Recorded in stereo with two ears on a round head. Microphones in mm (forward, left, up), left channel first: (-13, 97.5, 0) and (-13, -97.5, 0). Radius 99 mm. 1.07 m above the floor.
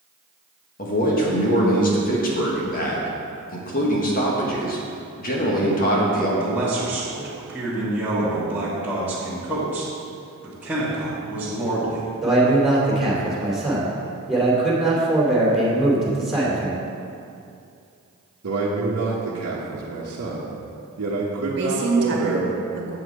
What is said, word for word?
A voyage from New Orleans to Vicksburg and back, including stoppages, generally entitled the of the lesser sort, appeared in yellow and black dogskin coats, but Kennicott was lordly. Though I knew not the Count was my son, yet I could not forbear being moved at the sight of him. Though I knew not the Count was my son, yet I could not forbear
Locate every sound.
0.8 s a man speaking: 40° left (ahead or behind), 1.6 m
6.4 s a man speaking: 5° right (ahead or behind), 1.7 m
12.2 s a man speaking: centre (ahead or behind), 2.5 m
18.4 s a man speaking: 70° right (ahead or behind), 1.2 m
21.5 s a woman speaking: 55° right (ahead or behind), 1.7 m